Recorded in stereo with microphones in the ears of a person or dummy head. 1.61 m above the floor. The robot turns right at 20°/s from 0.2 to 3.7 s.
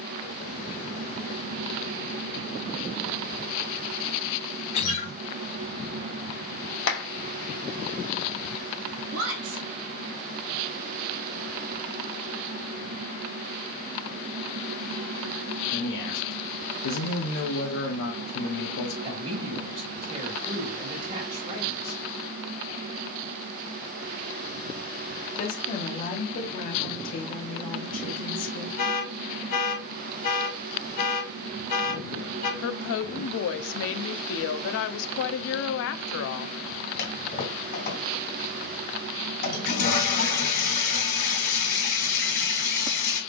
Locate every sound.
4.7 s a guitar: 50° left (ahead or behind), 2 m
6.9 s a clap: 60° left (ahead or behind), 1.2 m
9.1 s a woman speaking: 70° right (ahead or behind), 1.2 m
15.7 s a man speaking: 70° left (ahead or behind), 0.8 m
19.0 s a man speaking: 30° right (ahead or behind), 1.6 m
25.4 s a woman speaking: 45° left (ahead or behind), 0.9 m
28.8 s an alarm: 60° left (ahead or behind), 2.5 m
32.6 s a woman speaking: 70° left (ahead or behind), 0.5 m
37.0 s a toilet flushing: 55° left (ahead or behind), 2.5 m